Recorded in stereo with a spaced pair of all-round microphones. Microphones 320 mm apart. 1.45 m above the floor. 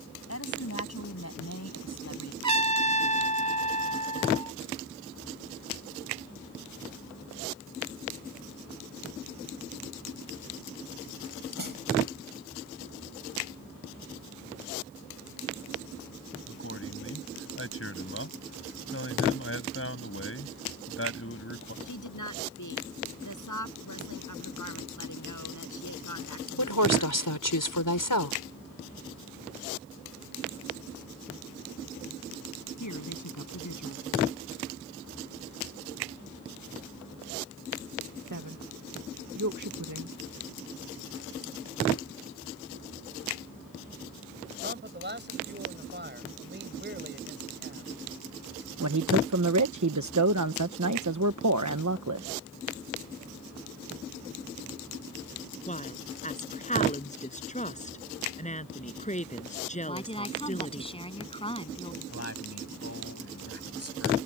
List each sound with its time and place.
0.3 s a woman speaking: 45° left (ahead or behind); by 2.3 s 55° left (ahead or behind)
2.4 s a trumpet: 60° right (ahead or behind)
11.6 s a snare drum: 80° left
16.4 s a man speaking: 40° left (ahead or behind)
21.9 s a woman speaking: 65° left (ahead or behind)
26.6 s a woman speaking: 70° left (ahead or behind)
32.8 s a man speaking: 65° left (ahead or behind)
38.3 s a woman speaking: 70° right (ahead or behind)
44.6 s a man speaking: 35° right (ahead or behind)
48.8 s a man speaking: 60° right (ahead or behind)
55.7 s a woman speaking: 20° left (ahead or behind)
59.8 s a woman speaking: 15° left (ahead or behind)
62.1 s a man speaking: 50° left (ahead or behind)